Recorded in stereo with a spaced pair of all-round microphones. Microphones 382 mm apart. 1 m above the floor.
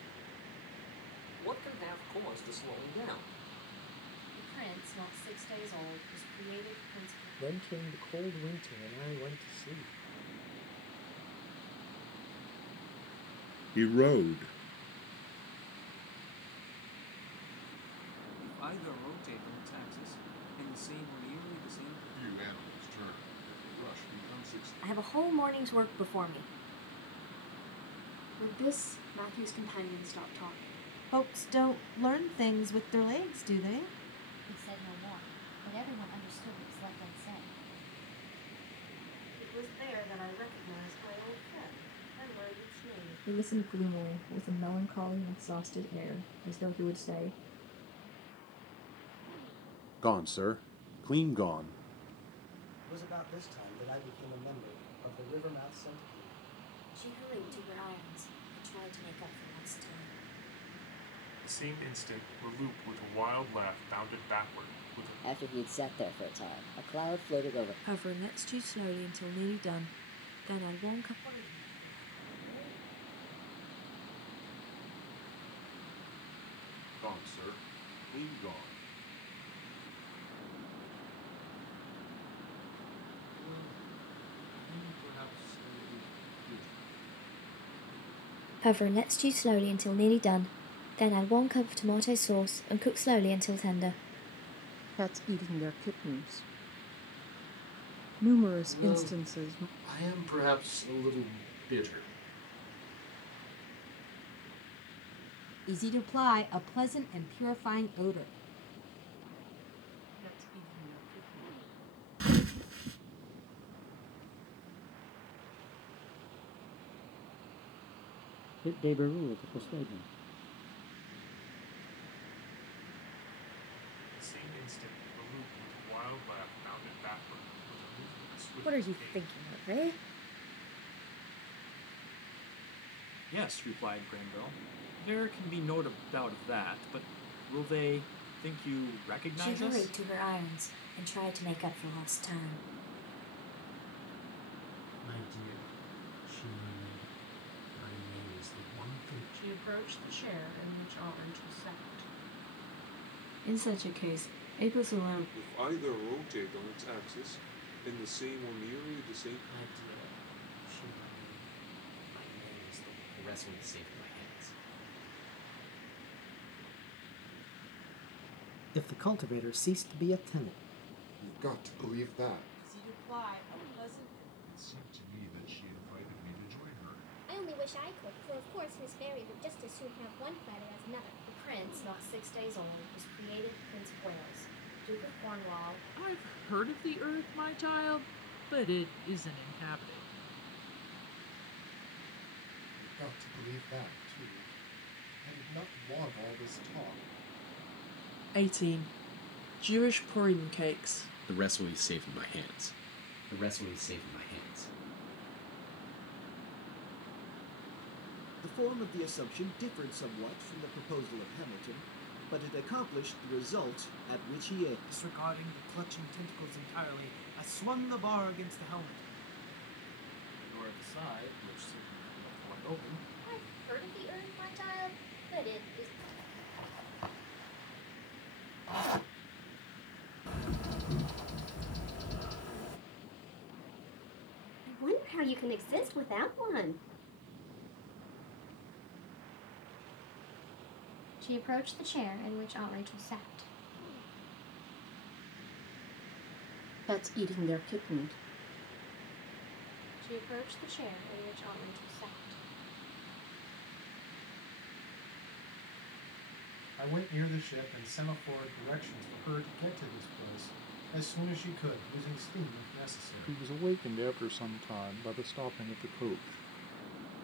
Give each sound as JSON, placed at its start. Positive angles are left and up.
{"t": 1.4, "sound": "a man speaking", "side_deg": 80, "distance_m": 3.0}
{"t": 4.4, "sound": "a woman speaking", "side_deg": -60, "distance_m": 5.5}
{"t": 7.4, "sound": "a man speaking", "side_deg": 15, "distance_m": 1.1}
{"t": 13.8, "sound": "a man speaking", "side_deg": 30, "distance_m": 0.5}
{"t": 18.4, "sound": "a man speaking", "side_deg": 50, "distance_m": 1.5}
{"t": 22.1, "sound": "a man speaking", "side_deg": -75, "distance_m": 3.0}
{"t": 24.8, "sound": "a woman speaking", "side_deg": -55, "distance_m": 1.2}
{"t": 28.4, "sound": "a woman speaking", "side_deg": 50, "distance_m": 2.0}
{"t": 31.1, "sound": "a woman speaking", "side_deg": 65, "distance_m": 0.9}
{"t": 34.5, "sound": "a woman speaking", "side_deg": -70, "distance_m": 1.3}
{"t": 39.4, "sound": "a woman speaking", "side_deg": -70, "distance_m": 4.0}
{"t": 43.3, "sound": "a woman speaking", "side_deg": 55, "distance_m": 1.3}
{"t": 50.0, "sound": "a man speaking", "side_deg": 10, "distance_m": 0.5}
{"t": 52.8, "sound": "a man speaking", "side_deg": -45, "distance_m": 5.0}
{"t": 57.0, "sound": "a woman speaking", "side_deg": 75, "distance_m": 3.5}
{"t": 61.4, "sound": "a man speaking", "side_deg": -70, "distance_m": 2.0}
{"t": 65.2, "sound": "a man speaking", "side_deg": 15, "distance_m": 0.8}
{"t": 67.8, "sound": "a woman speaking", "side_deg": -40, "distance_m": 0.7}
{"t": 71.2, "sound": "a woman speaking", "side_deg": -55, "distance_m": 5.5}
{"t": 77.0, "sound": "a man speaking", "side_deg": 80, "distance_m": 3.0}
{"t": 83.3, "sound": "a man speaking", "side_deg": -35, "distance_m": 4.5}
{"t": 88.6, "sound": "a woman speaking", "side_deg": 20, "distance_m": 0.9}
{"t": 95.0, "sound": "a woman speaking", "side_deg": -10, "distance_m": 0.6}
{"t": 98.7, "sound": "a man speaking", "side_deg": -70, "distance_m": 5.0}
{"t": 105.7, "sound": "a woman speaking", "side_deg": 55, "distance_m": 0.8}
{"t": 110.2, "sound": "a woman speaking", "side_deg": -40, "distance_m": 3.0}
{"t": 112.2, "sound": "a thud", "side_deg": -35, "distance_m": 0.5}
{"t": 118.6, "sound": "a man speaking", "side_deg": 15, "distance_m": 0.6}
{"t": 124.2, "sound": "a man speaking", "side_deg": -40, "distance_m": 5.0}
{"t": 128.7, "sound": "a woman speaking", "side_deg": -25, "distance_m": 0.8}
{"t": 133.3, "sound": "a man speaking", "side_deg": 50, "distance_m": 1.0}
{"t": 139.4, "sound": "a woman speaking", "side_deg": 85, "distance_m": 2.0}
{"t": 145.0, "sound": "a woman speaking", "side_deg": 55, "distance_m": 4.0}
{"t": 149.3, "sound": "a woman speaking", "side_deg": -75, "distance_m": 4.0}
{"t": 153.4, "sound": "a woman speaking", "side_deg": -45, "distance_m": 1.8}
{"t": 155.3, "sound": "a man speaking", "side_deg": -25, "distance_m": 3.0}
{"t": 159.5, "sound": "a woman speaking", "side_deg": -45, "distance_m": 4.5}
{"t": 163.2, "sound": "a man speaking", "side_deg": -45, "distance_m": 4.5}
{"t": 168.8, "sound": "a man speaking", "side_deg": 45, "distance_m": 0.9}
{"t": 171.2, "sound": "a man speaking", "side_deg": 70, "distance_m": 3.0}
{"t": 172.6, "sound": "a woman speaking", "side_deg": -65, "distance_m": 2.5}
{"t": 174.4, "sound": "a man speaking", "side_deg": -75, "distance_m": 4.0}
{"t": 177.3, "sound": "a woman speaking", "side_deg": -15, "distance_m": 1.1}
{"t": 181.3, "sound": "a woman speaking", "side_deg": -35, "distance_m": 4.5}
{"t": 186.0, "sound": "a woman speaking", "side_deg": 40, "distance_m": 0.5}
{"t": 192.8, "sound": "a man speaking", "side_deg": -30, "distance_m": 3.5}
{"t": 198.3, "sound": "a woman speaking", "side_deg": 35, "distance_m": 1.1}
{"t": 201.3, "sound": "a man speaking", "side_deg": 35, "distance_m": 0.6}
{"t": 203.3, "sound": "a man speaking", "side_deg": 45, "distance_m": 2.0}
{"t": 208.4, "sound": "a man speaking", "side_deg": 35, "distance_m": 1.3}
{"t": 214.9, "sound": "a man speaking", "side_deg": -50, "distance_m": 1.1}
{"t": 220.4, "sound": "a man speaking", "side_deg": -70, "distance_m": 5.0}
{"t": 223.2, "sound": "a woman speaking", "side_deg": 80, "distance_m": 4.0}
{"t": 226.0, "sound": "a zipper", "side_deg": -80, "distance_m": 2.0}
{"t": 230.3, "sound": "a bird", "side_deg": 40, "distance_m": 1.2}
{"t": 234.7, "sound": "a woman speaking", "side_deg": 65, "distance_m": 1.8}
{"t": 241.2, "sound": "a woman speaking", "side_deg": 70, "distance_m": 1.8}
{"t": 246.9, "sound": "a woman speaking", "side_deg": -10, "distance_m": 1.6}
{"t": 250.0, "sound": "a woman speaking", "side_deg": 75, "distance_m": 2.0}
{"t": 256.8, "sound": "a man speaking", "side_deg": 70, "distance_m": 4.0}
{"t": 263.3, "sound": "a man speaking", "side_deg": -10, "distance_m": 0.7}